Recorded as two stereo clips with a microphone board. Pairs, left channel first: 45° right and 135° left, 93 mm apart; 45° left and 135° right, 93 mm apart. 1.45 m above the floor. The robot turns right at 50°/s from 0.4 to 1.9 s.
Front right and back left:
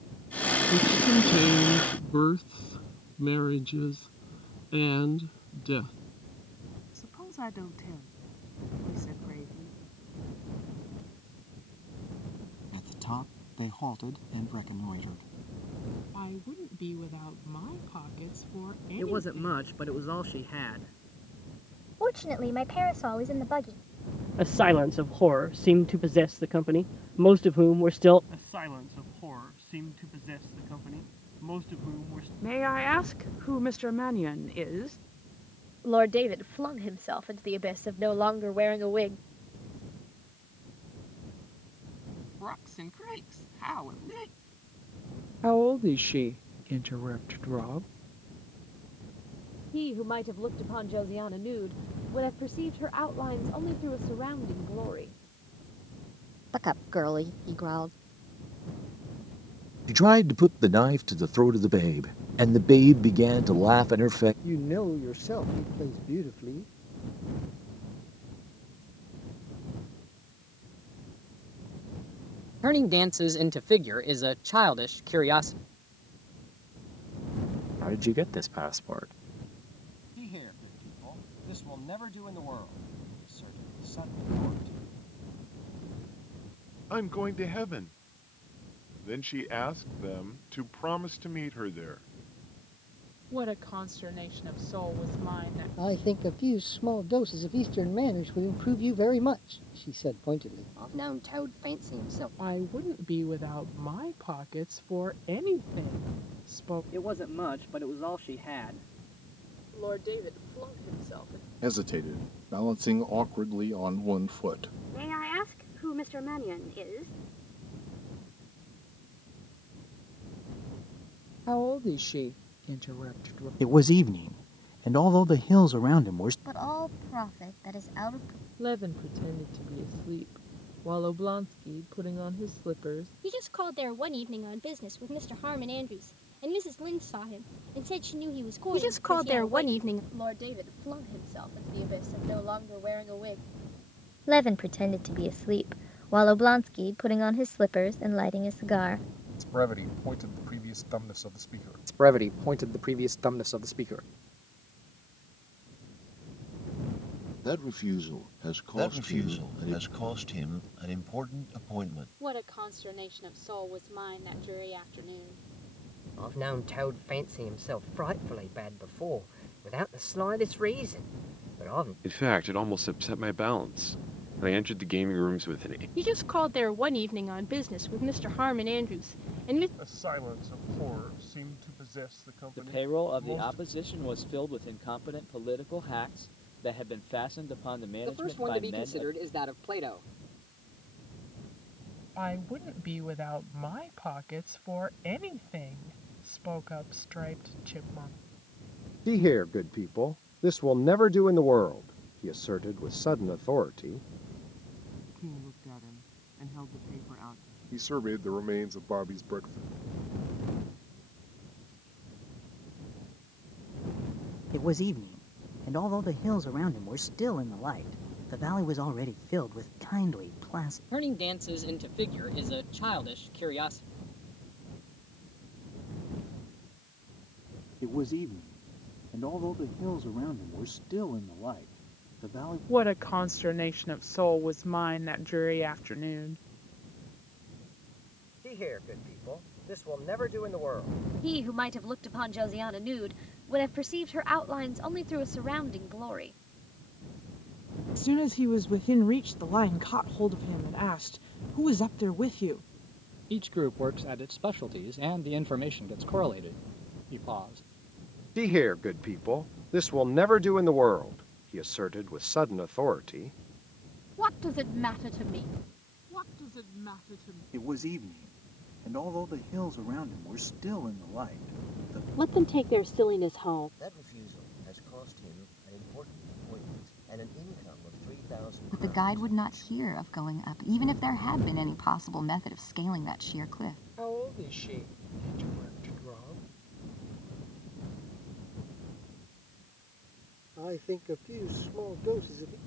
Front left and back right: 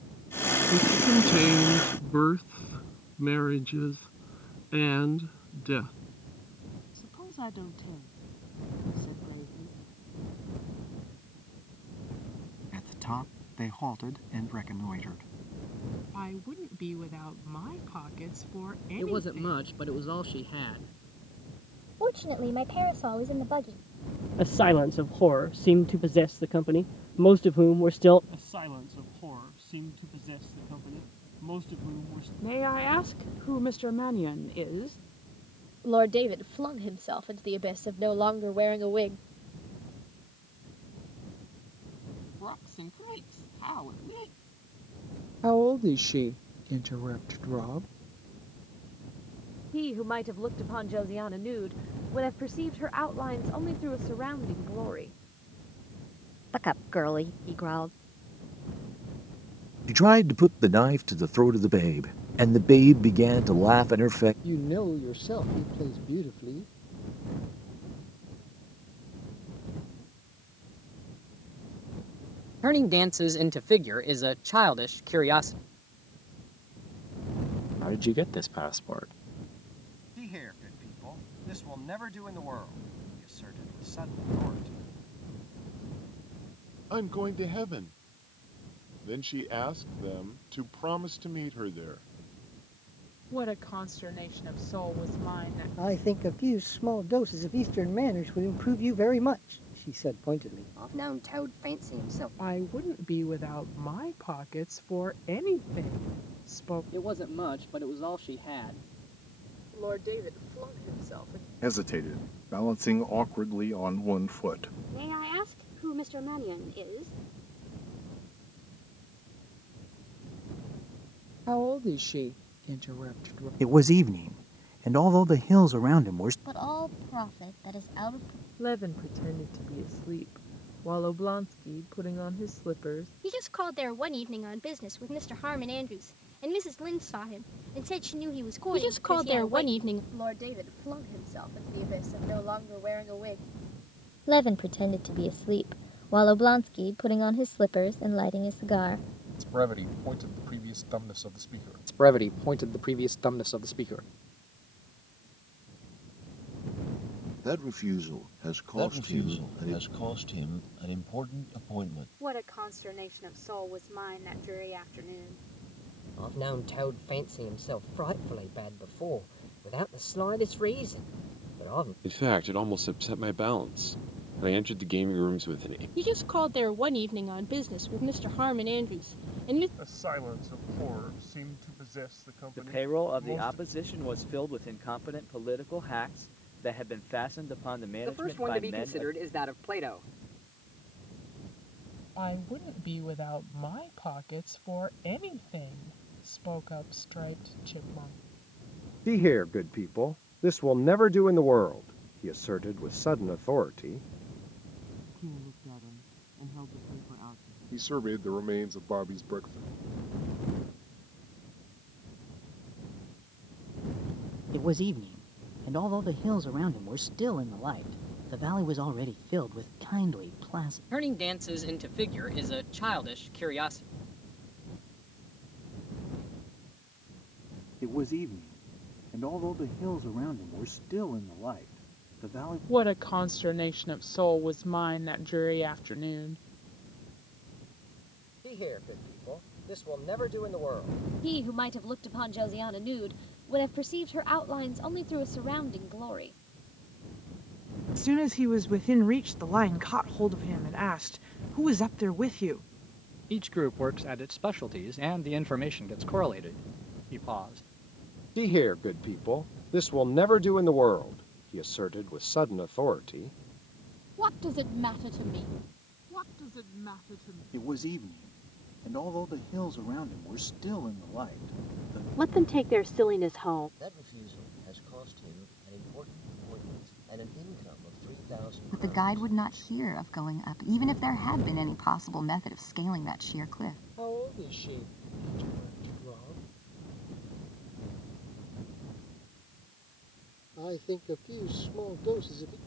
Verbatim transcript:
which contains births, marriages, and death. Suppose I don't tell you, he said bravely. At the top, they halted and reconnoitered. I wouldn't be without my pockets for anything. It wasn't much, but it was all she had. Fortunately, my parasol was in the buggy. A silence of horror seemed to possess the company, most of whom were still... A silence of horror seemed to possess the company, most of whom were... May I ask who Mister Mannion is? Lord David flung himself into the abyss of no longer wearing a wig. Rocks and crakes, how it lit. How old is she? Interrupted Rob. He who might have looked upon Josiana nude would have perceived her outlines only through a surrounding glory. Buck up, girlie, he growled. She tried to put the knife to the throat of the babe, and the babe began to laugh in her face. You know yourself he plays beautifully. Turning dances into figure is a childish curiosity. How did you get this passport? See here, good people. This will never do in the world, he asserted with sudden authority. I'm going to heaven. Then she asked them to promise to meet her there. What a consternation of soul was mine. I think a few small doses of Eastern manners would improve you very much, she said pointedly. I've known Toad fancy himself. I wouldn't be without my pockets for anything, spoke. It wasn't much, but it was all she had. Lord David flung himself and hesitated, balancing awkwardly on one foot. May I ask who Mister Mannion is? How old is she? Interrupted. It was evening, and although the hills around him were... But all profit that is out of... Levin pretended to be asleep, while Oblonsky, putting on his slippers... He just called there one evening on business with Mister Harmon Andrews, and Missus Lynde saw him, and said she knew he was going... He just called there one evening... Lord David flung himself into the abyss of no longer wearing a wig. Levin pretended to be asleep, while Oblonsky, putting on his slippers and lighting a cigar... Its brevity pointed the previous dumbness of the speaker. Its brevity pointed the previous dumbness of the speaker. That refusal has cost that refusal him has cost him an important appointment. What a consternation of soul was mine that dreary afternoon. I've known Toad fancy himself frightfully bad before, without the slightest reason. But I've... In fact, it almost upset my balance. I entered the gaming rooms with an... He just called there one evening on business with Mister Harmon Andrews, and Miss... A silence of horror seemed to possess the company. The payroll of the opposition was filled with incompetent political hacks that had been fastened upon the management by men... The first one to be considered is that of Plato. I wouldn't be without my pockets for anything, spoke up Striped Chipmunk. See here, good people. This will never do in the world, he asserted with sudden authority. Queen looked at him and held the paper out to him. He surveyed the remains of Bobby's breakfast. It was evening, and although the hills around him were still in the light, the valley was already filled with kindly, placid... Turning dances into figure is a childish curiosity. It was evening, and although the hills around him were still in the light, the valley... What a consternation of soul was mine that dreary afternoon. See here, good people. This will never do in the world. He who might have looked upon Josiana nude would have perceived her outlines only through a surrounding glory. As soon as he was within reach, the lion caught hold of him and asked, "Who is up there with you?" Each group works at its specialties, and the information gets correlated. He paused. See here, good people. This will never do in the world, he asserted with sudden authority. What does it matter to me? What does it matter to me? It was evening, and although the hills around him were still in the light... The... Let them take their silliness home. That refusal has cost him an important appointment and an income of three thousand pounds. But the guide would not hear of going up, even if there had been any possible method of scaling that sheer cliff. How old is she? Rob? I think a few small doses of...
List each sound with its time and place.
0.7 s a woman speaking: 90° right; by 6.0 s 30° right
7.0 s a woman speaking: 15° left
12.7 s a man speaking: 30° right
16.1 s a woman speaking: 50° right
19.0 s a man speaking: 20° left
22.0 s a woman speaking: 130° right
24.4 s a man speaking: 60° left
28.3 s a man speaking: 155° right
32.4 s a woman speaking: 35° left
35.8 s a woman speaking: 155° right
42.4 s a woman speaking: 40° left
45.4 s a woman speaking: 165° right
49.7 s a woman speaking: 30° right
56.5 s a woman speaking: 110° left
59.9 s a man speaking: 175° left
64.4 s a man speaking: 15° left
72.6 s a man speaking: 175° left
77.8 s a man speaking: 80° left
80.2 s a man speaking: 55° right
86.9 s a man speaking: 120° right
93.3 s a woman speaking: 95° left
95.8 s a man speaking: 20° right
100.8 s a man speaking: 175° left
102.4 s a woman speaking: 100° left
106.9 s a man speaking: 20° left
109.7 s a woman speaking: 85° right
111.6 s a man speaking: 110° left
114.9 s a woman speaking: 115° right
121.5 s a woman speaking: 90° right
123.6 s a man speaking: 80° right
126.5 s a woman speaking: 10° left
128.6 s a woman speaking: 100° left
133.2 s a woman speaking: 140° left
138.7 s a woman speaking: 15° left
140.1 s a woman speaking: 175° left
144.3 s a woman speaking: 30° left
149.4 s a man speaking: 95° right
151.9 s a man speaking: 80° left
157.4 s a man speaking: 85° right
158.8 s a man speaking: 45° left
162.2 s a woman speaking: 165° left
166.2 s a man speaking: 55° left
172.0 s a man speaking: 150° right
176.0 s a woman speaking: 150° right
179.8 s a man speaking: 175° left
182.6 s a man speaking: 25° right
188.1 s a man speaking: 155° left
192.2 s a woman speaking: 60° left
199.1 s a man speaking: 15° right
205.1 s a woman speaking: 140° right
207.7 s a man speaking: 175° right
214.5 s a man speaking: 100° right
220.9 s a man speaking: 45° right
227.8 s a man speaking: 15° right
232.7 s a woman speaking: 15° left
238.4 s a man speaking: 20° left
241.2 s a woman speaking: 50° left
248.0 s a woman speaking: 55° right
253.3 s a man speaking: 145° left
258.4 s a man speaking: 55° left
264.2 s a woman speaking: 120° right
266.1 s a woman speaking: straight ahead
267.5 s a man speaking: 80° left
272.2 s a woman speaking: 35° right
273.8 s a man speaking: 95° right
278.7 s a woman speaking: straight ahead
284.0 s a woman speaking: 35° left
290.6 s a man speaking: 75° left